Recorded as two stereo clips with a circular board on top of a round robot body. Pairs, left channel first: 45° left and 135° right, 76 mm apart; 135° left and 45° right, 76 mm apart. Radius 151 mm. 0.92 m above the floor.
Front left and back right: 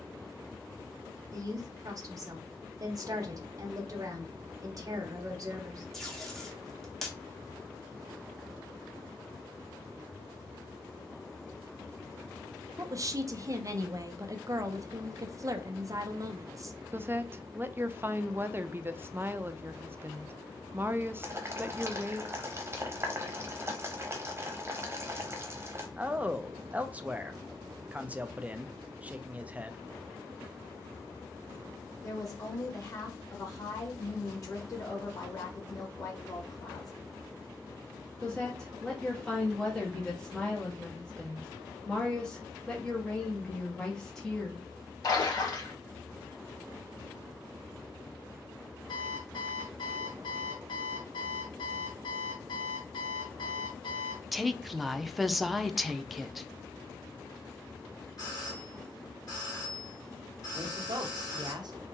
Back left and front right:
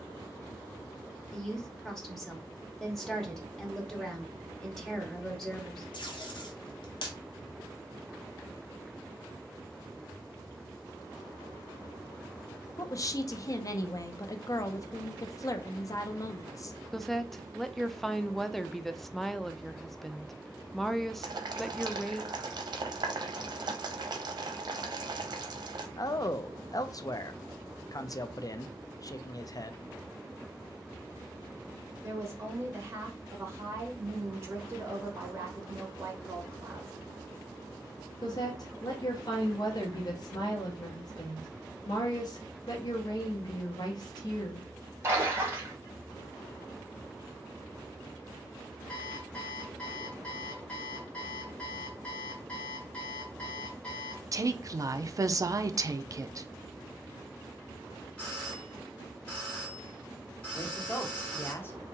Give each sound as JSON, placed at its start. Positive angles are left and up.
{"t": 1.3, "sound": "a woman speaking", "azimuth_deg": -140, "distance_m": 1.0}
{"t": 5.9, "sound": "tape being pulled", "azimuth_deg": 130, "distance_m": 1.1}
{"t": 12.8, "sound": "a woman speaking", "azimuth_deg": 180, "distance_m": 0.6}
{"t": 16.9, "sound": "a woman speaking", "azimuth_deg": -140, "distance_m": 0.5}
{"t": 21.2, "sound": "boiling", "azimuth_deg": -75, "distance_m": 0.6}
{"t": 26.0, "sound": "a man speaking", "azimuth_deg": 160, "distance_m": 0.5}
{"t": 32.0, "sound": "a woman speaking", "azimuth_deg": 5, "distance_m": 1.5}
{"t": 38.2, "sound": "a woman speaking", "azimuth_deg": 125, "distance_m": 1.1}
{"t": 45.0, "sound": "a splash", "azimuth_deg": 15, "distance_m": 1.8}
{"t": 48.9, "sound": "an alarm clock", "azimuth_deg": 60, "distance_m": 0.7}
{"t": 54.3, "sound": "a woman speaking", "azimuth_deg": -45, "distance_m": 0.6}
{"t": 58.2, "sound": "a doorbell", "azimuth_deg": 60, "distance_m": 2.5}
{"t": 60.5, "sound": "a man speaking", "azimuth_deg": -165, "distance_m": 0.8}